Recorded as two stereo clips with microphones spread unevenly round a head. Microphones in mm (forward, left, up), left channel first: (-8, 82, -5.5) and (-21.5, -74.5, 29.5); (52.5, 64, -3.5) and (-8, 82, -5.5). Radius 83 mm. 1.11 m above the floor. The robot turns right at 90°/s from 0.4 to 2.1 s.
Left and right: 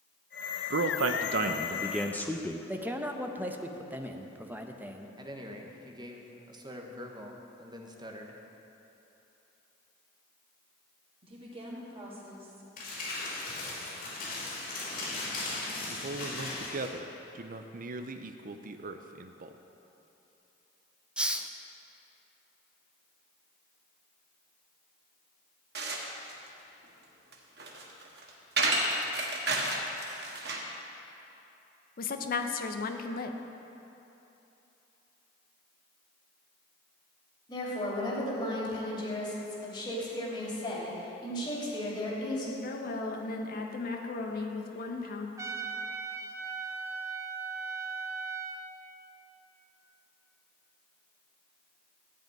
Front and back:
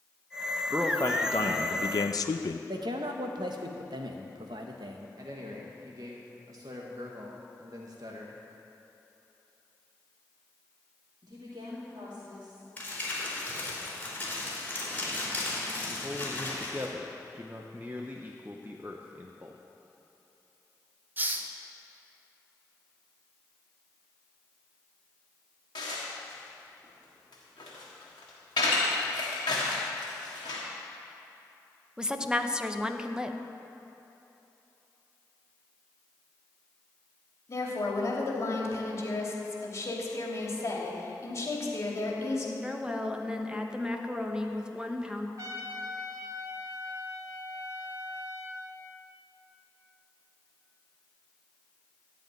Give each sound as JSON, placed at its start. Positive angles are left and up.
{"t": 0.7, "sound": "a man speaking", "azimuth_deg": -120, "distance_m": 0.6}
{"t": 2.7, "sound": "a man speaking", "azimuth_deg": -175, "distance_m": 0.9}
{"t": 5.2, "sound": "a man speaking", "azimuth_deg": -165, "distance_m": 1.2}
{"t": 11.2, "sound": "a woman speaking", "azimuth_deg": -155, "distance_m": 2.5}
{"t": 12.8, "sound": "crumpling", "azimuth_deg": 45, "distance_m": 4.5}
{"t": 15.9, "sound": "a man speaking", "azimuth_deg": -130, "distance_m": 0.6}
{"t": 21.2, "sound": "a hiss", "azimuth_deg": 165, "distance_m": 0.5}
{"t": 25.8, "sound": "dishes clattering", "azimuth_deg": -65, "distance_m": 1.4}
{"t": 32.0, "sound": "a woman speaking", "azimuth_deg": 85, "distance_m": 0.9}
{"t": 37.5, "sound": "a woman speaking", "azimuth_deg": 20, "distance_m": 3.0}
{"t": 42.6, "sound": "a woman speaking", "azimuth_deg": 90, "distance_m": 1.3}
{"t": 45.4, "sound": "a trumpet", "azimuth_deg": -175, "distance_m": 0.8}